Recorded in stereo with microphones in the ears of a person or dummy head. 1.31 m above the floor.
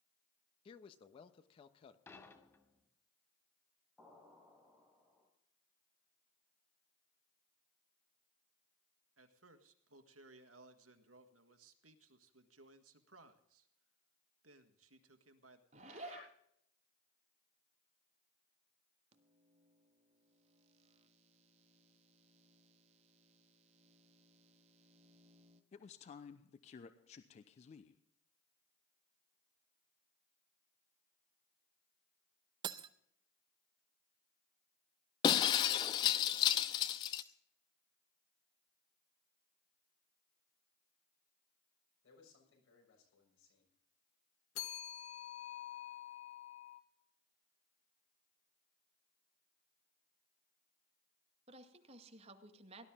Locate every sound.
0.7 s a man speaking: 35° left (ahead or behind), 1.1 m
2.1 s dishes clattering: 15° left (ahead or behind), 1.9 m
4.0 s an explosion: 5° left (ahead or behind), 5 m
9.2 s a man speaking: 85° right, 1.7 m
15.7 s a zipper: 40° right (ahead or behind), 6 m
19.1 s a microwave: 35° right (ahead or behind), 1.4 m
25.7 s a man speaking: 40° left (ahead or behind), 0.7 m
32.6 s breaking glass: 25° right (ahead or behind), 0.6 m
35.2 s breaking glass: 30° left (ahead or behind), 0.8 m
42.0 s a man speaking: 90° left, 6.5 m
44.5 s a bell: 80° left, 2 m
51.5 s a woman speaking: 35° right (ahead or behind), 1.9 m